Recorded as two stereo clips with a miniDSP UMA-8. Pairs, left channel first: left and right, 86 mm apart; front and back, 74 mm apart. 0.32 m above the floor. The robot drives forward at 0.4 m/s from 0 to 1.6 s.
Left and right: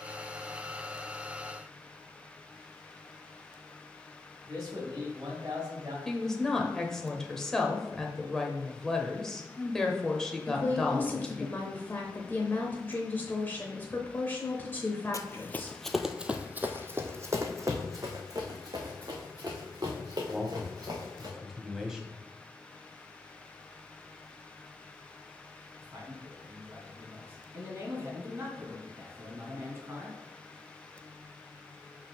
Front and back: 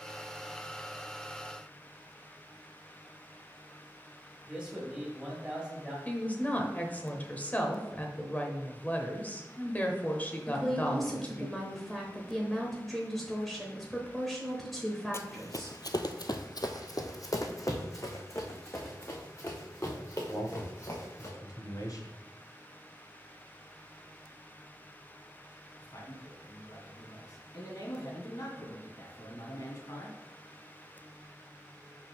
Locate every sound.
4.5 s a man speaking: 100° right, 1.7 m
6.0 s a woman speaking: 15° left, 0.9 m
10.5 s a woman speaking: 85° left, 0.8 m
15.1 s running footsteps: 50° left, 0.5 m; by 21.3 s 50° right, 3 m
20.3 s a man speaking: 5° right, 1.5 m
25.8 s a man speaking: 30° right, 2.5 m